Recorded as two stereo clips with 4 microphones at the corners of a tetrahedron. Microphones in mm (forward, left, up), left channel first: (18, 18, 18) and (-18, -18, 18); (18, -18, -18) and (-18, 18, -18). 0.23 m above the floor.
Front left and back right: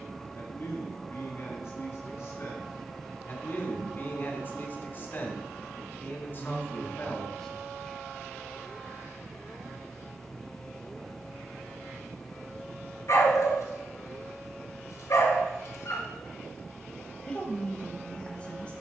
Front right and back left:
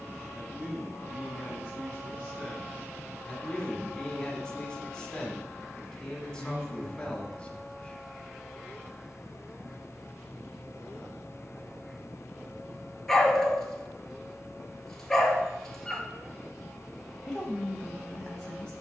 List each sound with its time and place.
0.3 s a man speaking: 70° left, 3.5 m
3.3 s a man speaking: 25° left, 1.8 m
6.4 s a man speaking: 20° right, 1.1 m
13.1 s a dog barking: 35° left, 1.3 m
17.3 s a woman speaking: 10° left, 1.2 m